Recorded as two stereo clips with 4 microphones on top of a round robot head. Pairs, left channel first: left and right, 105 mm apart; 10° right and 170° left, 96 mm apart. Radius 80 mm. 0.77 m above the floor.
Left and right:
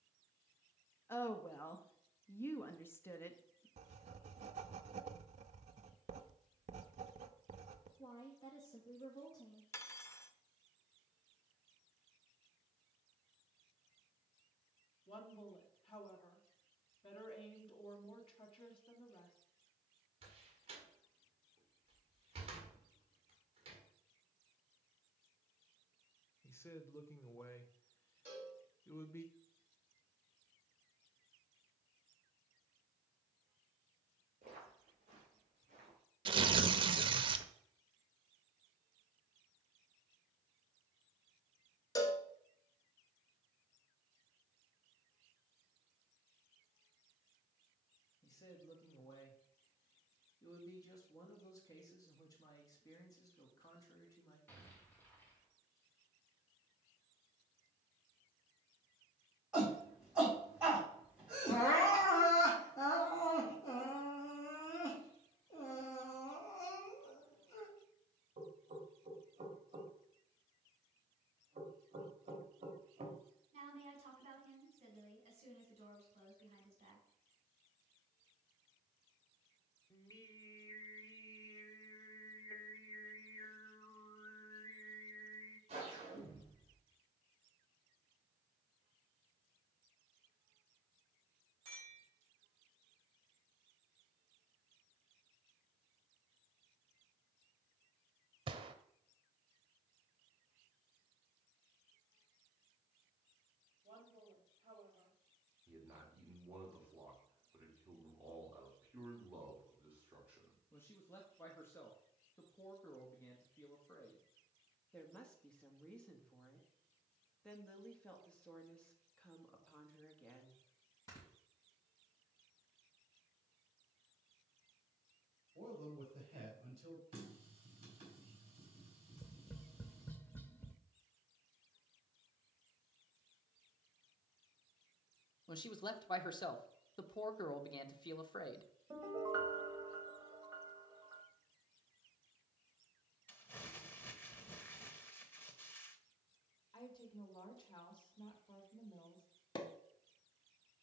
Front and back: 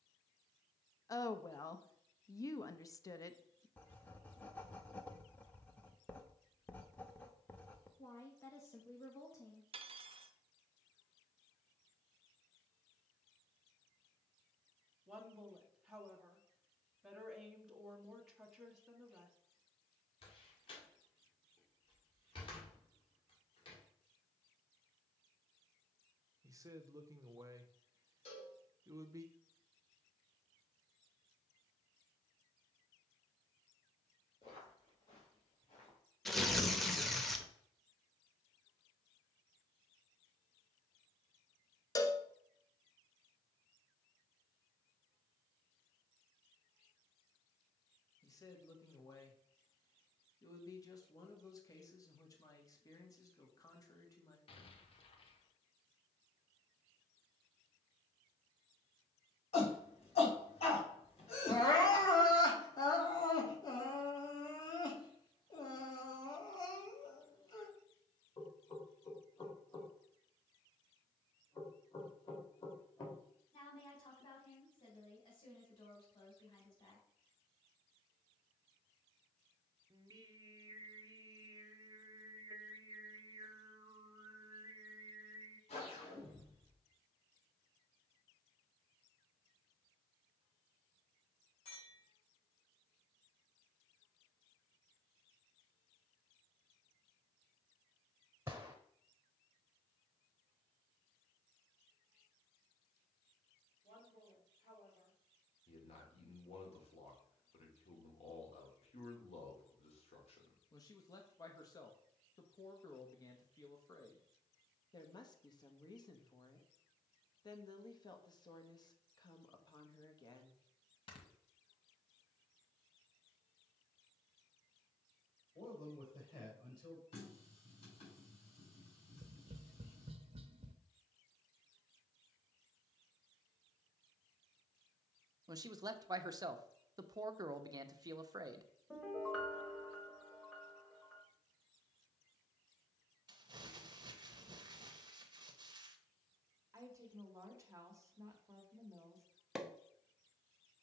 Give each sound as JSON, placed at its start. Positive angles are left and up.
{"t": 1.1, "sound": "a woman speaking", "azimuth_deg": 30, "distance_m": 0.7}
{"t": 3.8, "sound": "writing", "azimuth_deg": -85, "distance_m": 0.5}
{"t": 8.0, "sound": "a woman speaking", "azimuth_deg": 45, "distance_m": 1.2}
{"t": 9.7, "sound": "cutlery clinking", "azimuth_deg": 155, "distance_m": 0.6}
{"t": 15.1, "sound": "a woman speaking", "azimuth_deg": 85, "distance_m": 1.5}
{"t": 20.2, "sound": "a door slam", "azimuth_deg": -50, "distance_m": 1.8}
{"t": 26.4, "sound": "a man speaking", "azimuth_deg": 140, "distance_m": 0.8}
{"t": 28.2, "sound": "a cowbell", "azimuth_deg": -15, "distance_m": 3.5}
{"t": 34.4, "sound": "footsteps", "azimuth_deg": -65, "distance_m": 4.0}
{"t": 36.2, "sound": "tearing paper", "azimuth_deg": -95, "distance_m": 0.7}
{"t": 42.0, "sound": "a cowbell", "azimuth_deg": 40, "distance_m": 0.9}
{"t": 48.2, "sound": "a man speaking", "azimuth_deg": 40, "distance_m": 1.7}
{"t": 54.5, "sound": "an explosion", "azimuth_deg": 15, "distance_m": 1.4}
{"t": 59.5, "sound": "a shout", "azimuth_deg": -5, "distance_m": 3.5}
{"t": 61.5, "sound": "crying", "azimuth_deg": 35, "distance_m": 1.8}
{"t": 68.4, "sound": "knocking", "azimuth_deg": -60, "distance_m": 1.7}
{"t": 73.5, "sound": "a woman speaking", "azimuth_deg": -60, "distance_m": 3.5}
{"t": 79.9, "sound": "singing", "azimuth_deg": 135, "distance_m": 0.6}
{"t": 85.7, "sound": "a whoosh", "azimuth_deg": -45, "distance_m": 3.5}
{"t": 91.7, "sound": "a clink", "azimuth_deg": -45, "distance_m": 4.0}
{"t": 98.5, "sound": "a gunshot", "azimuth_deg": -115, "distance_m": 0.7}
{"t": 103.8, "sound": "a woman speaking", "azimuth_deg": -45, "distance_m": 4.0}
{"t": 105.7, "sound": "a man speaking", "azimuth_deg": -15, "distance_m": 2.0}
{"t": 110.7, "sound": "a man speaking", "azimuth_deg": 30, "distance_m": 0.9}
{"t": 114.9, "sound": "a woman speaking", "azimuth_deg": 15, "distance_m": 1.2}
{"t": 121.1, "sound": "snoring", "azimuth_deg": 25, "distance_m": 1.6}
{"t": 125.5, "sound": "a man speaking", "azimuth_deg": -55, "distance_m": 2.5}
{"t": 127.1, "sound": "a running tap", "azimuth_deg": -45, "distance_m": 4.0}
{"t": 129.1, "sound": "tapping", "azimuth_deg": 165, "distance_m": 0.6}
{"t": 135.5, "sound": "a man speaking", "azimuth_deg": 130, "distance_m": 0.7}
{"t": 138.9, "sound": "a piano", "azimuth_deg": -95, "distance_m": 1.1}
{"t": 143.3, "sound": "crumpling", "azimuth_deg": 155, "distance_m": 0.8}
{"t": 146.7, "sound": "a woman speaking", "azimuth_deg": 120, "distance_m": 1.3}
{"t": 149.6, "sound": "a pop", "azimuth_deg": 90, "distance_m": 0.9}